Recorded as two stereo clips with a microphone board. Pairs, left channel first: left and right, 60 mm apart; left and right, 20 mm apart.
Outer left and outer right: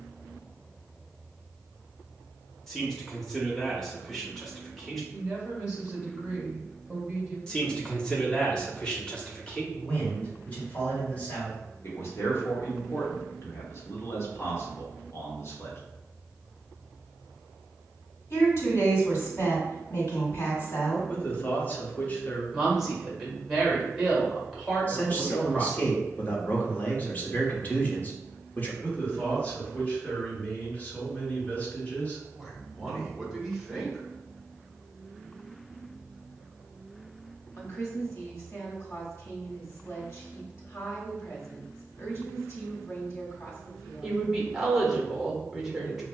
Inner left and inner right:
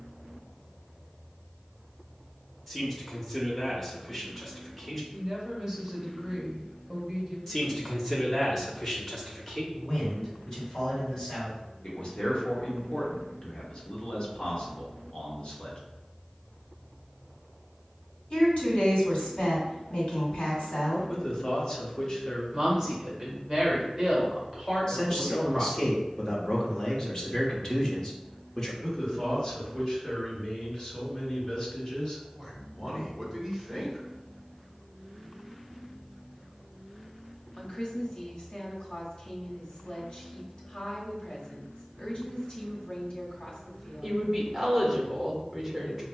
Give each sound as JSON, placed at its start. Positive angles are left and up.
{"t": 2.7, "sound": "a man speaking", "side_deg": 5, "distance_m": 0.8}
{"t": 5.1, "sound": "a woman speaking", "side_deg": -15, "distance_m": 1.8}
{"t": 7.5, "sound": "a man speaking", "side_deg": 10, "distance_m": 1.1}
{"t": 9.7, "sound": "a man speaking", "side_deg": 25, "distance_m": 1.9}
{"t": 11.8, "sound": "a man speaking", "side_deg": 50, "distance_m": 1.2}
{"t": 18.3, "sound": "a woman speaking", "side_deg": 50, "distance_m": 1.9}
{"t": 21.1, "sound": "a man speaking", "side_deg": 30, "distance_m": 1.0}
{"t": 22.5, "sound": "a woman speaking", "side_deg": -5, "distance_m": 1.9}
{"t": 24.9, "sound": "a man speaking", "side_deg": 30, "distance_m": 1.0}
{"t": 28.8, "sound": "a man speaking", "side_deg": 30, "distance_m": 1.9}
{"t": 32.3, "sound": "a man speaking", "side_deg": -5, "distance_m": 1.5}
{"t": 37.6, "sound": "a woman speaking", "side_deg": 50, "distance_m": 1.3}
{"t": 44.0, "sound": "a woman speaking", "side_deg": -10, "distance_m": 1.3}